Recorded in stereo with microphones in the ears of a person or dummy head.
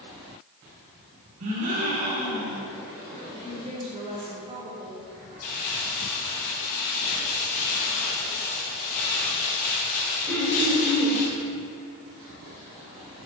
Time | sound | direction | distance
1.4 | a gasp | 40° right (ahead or behind) | 2.5 m
3.4 | a woman speaking | 30° right (ahead or behind) | 2.5 m
5.4 | crumpling | 40° left (ahead or behind) | 3.5 m
10.3 | throat clearing | 10° left (ahead or behind) | 1.6 m